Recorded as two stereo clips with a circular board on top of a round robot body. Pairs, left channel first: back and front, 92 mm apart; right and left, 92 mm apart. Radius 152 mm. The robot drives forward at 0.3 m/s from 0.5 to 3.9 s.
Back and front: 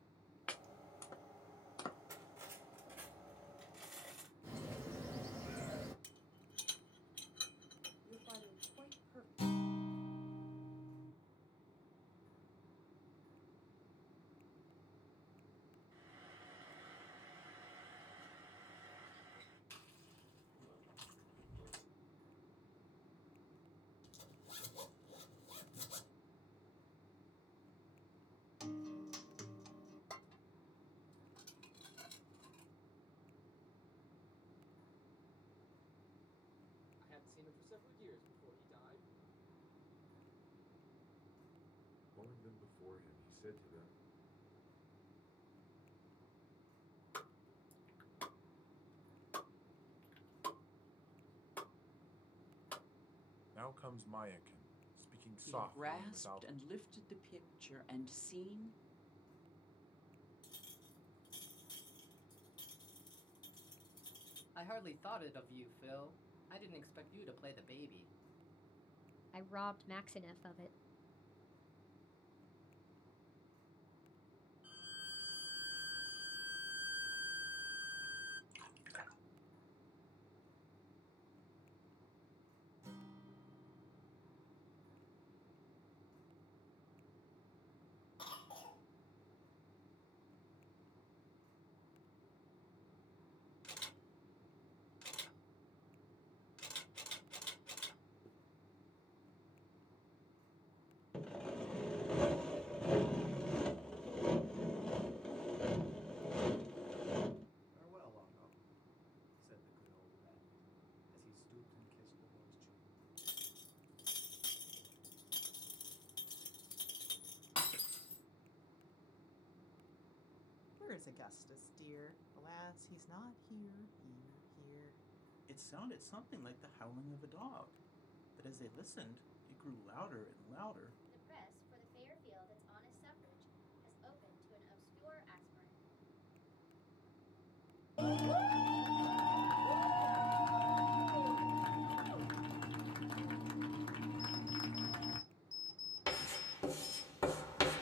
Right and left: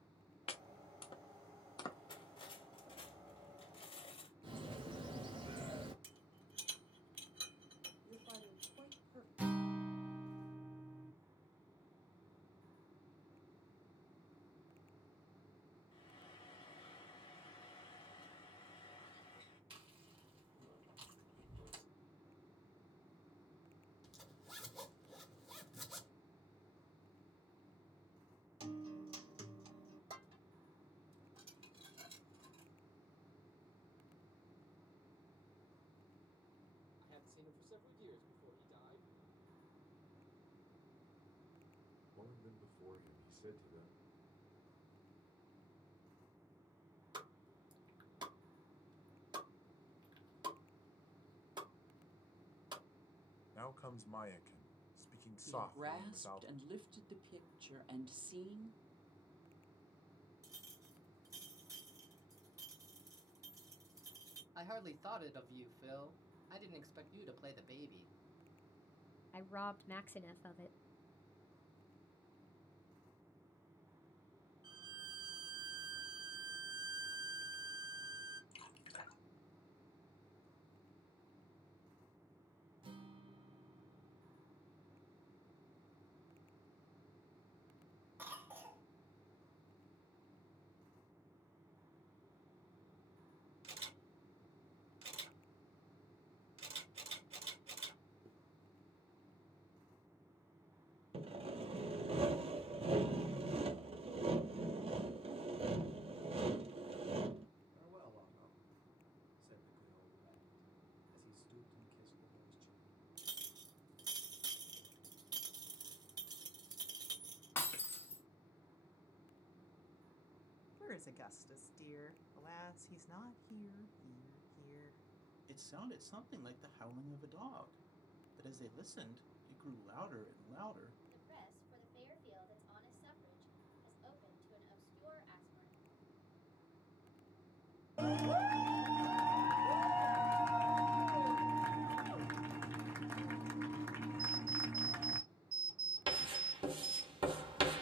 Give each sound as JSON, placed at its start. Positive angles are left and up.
{"t": 0.5, "sound": "chopping", "azimuth_deg": -105, "distance_m": 0.5}
{"t": 2.1, "sound": "cutlery clinking", "azimuth_deg": -60, "distance_m": 1.2}
{"t": 4.4, "sound": "a bird", "azimuth_deg": 70, "distance_m": 2.5}
{"t": 6.0, "sound": "a rattle", "azimuth_deg": 105, "distance_m": 3.0}
{"t": 8.1, "sound": "a woman speaking", "azimuth_deg": 70, "distance_m": 1.4}
{"t": 9.4, "sound": "a guitar", "azimuth_deg": 165, "distance_m": 1.0}
{"t": 15.9, "sound": "frying", "azimuth_deg": -60, "distance_m": 0.7}
{"t": 19.7, "sound": "chewing", "azimuth_deg": 115, "distance_m": 2.5}
{"t": 24.0, "sound": "a zipper", "azimuth_deg": 180, "distance_m": 0.8}
{"t": 28.6, "sound": "a guitar", "azimuth_deg": 85, "distance_m": 2.5}
{"t": 30.1, "sound": "dishes clattering", "azimuth_deg": 100, "distance_m": 3.0}
{"t": 37.0, "sound": "a man speaking", "azimuth_deg": 100, "distance_m": 3.0}
{"t": 42.2, "sound": "a man speaking", "azimuth_deg": 110, "distance_m": 3.5}
{"t": 47.1, "sound": "a pop", "azimuth_deg": 110, "distance_m": 1.7}
{"t": 53.5, "sound": "a man speaking", "azimuth_deg": -55, "distance_m": 0.8}
{"t": 55.5, "sound": "a woman speaking", "azimuth_deg": 100, "distance_m": 1.1}
{"t": 60.4, "sound": "a clink", "azimuth_deg": 140, "distance_m": 1.9}
{"t": 64.5, "sound": "a man speaking", "azimuth_deg": 120, "distance_m": 1.2}
{"t": 69.3, "sound": "a woman speaking", "azimuth_deg": -115, "distance_m": 0.5}
{"t": 74.6, "sound": "a violin", "azimuth_deg": 65, "distance_m": 0.8}
{"t": 78.5, "sound": "dripping", "azimuth_deg": -75, "distance_m": 1.1}
{"t": 82.8, "sound": "a guitar", "azimuth_deg": 60, "distance_m": 0.6}
{"t": 88.2, "sound": "a cough", "azimuth_deg": 155, "distance_m": 1.3}
{"t": 93.6, "sound": "a camera shutter", "azimuth_deg": 100, "distance_m": 3.0}
{"t": 98.2, "sound": "a zipper", "azimuth_deg": 105, "distance_m": 1.0}
{"t": 101.1, "sound": "sawing", "azimuth_deg": 100, "distance_m": 0.6}
{"t": 107.7, "sound": "a man speaking", "azimuth_deg": 75, "distance_m": 2.5}
{"t": 113.2, "sound": "a clink", "azimuth_deg": 135, "distance_m": 0.6}
{"t": 117.5, "sound": "breaking glass", "azimuth_deg": -155, "distance_m": 0.9}
{"t": 120.8, "sound": "a woman speaking", "azimuth_deg": -145, "distance_m": 0.8}
{"t": 125.5, "sound": "a man speaking", "azimuth_deg": 120, "distance_m": 1.1}
{"t": 131.1, "sound": "a woman speaking", "azimuth_deg": 85, "distance_m": 3.0}
{"t": 138.0, "sound": "a clap", "azimuth_deg": 155, "distance_m": 0.9}
{"t": 144.2, "sound": "an alarm clock", "azimuth_deg": 120, "distance_m": 2.0}
{"t": 146.1, "sound": "writing", "azimuth_deg": 120, "distance_m": 1.1}